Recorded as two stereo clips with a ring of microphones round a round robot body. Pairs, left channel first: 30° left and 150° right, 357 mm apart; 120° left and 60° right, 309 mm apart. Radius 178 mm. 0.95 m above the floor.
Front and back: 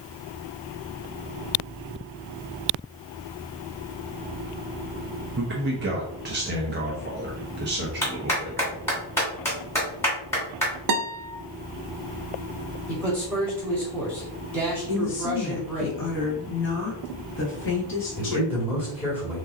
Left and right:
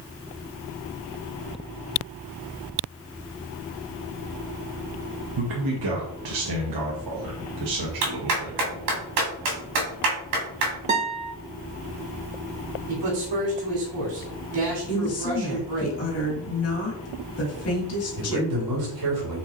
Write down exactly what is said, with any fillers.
Who can we get to stand Godfather this century a little bit? He put spurs to his horse, dashed through brush and brake. He uttered not the faintest. He read them most carefully.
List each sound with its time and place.
5.4 s a man speaking: 90° right, 0.8 m
8.0 s a clap: 55° right, 2 m
10.9 s a guitar: 125° right, 0.8 m
12.9 s a man speaking: 55° right, 2.5 m
14.9 s a woman speaking: 85° left, 1.9 m
18.2 s a man speaking: 65° right, 2.5 m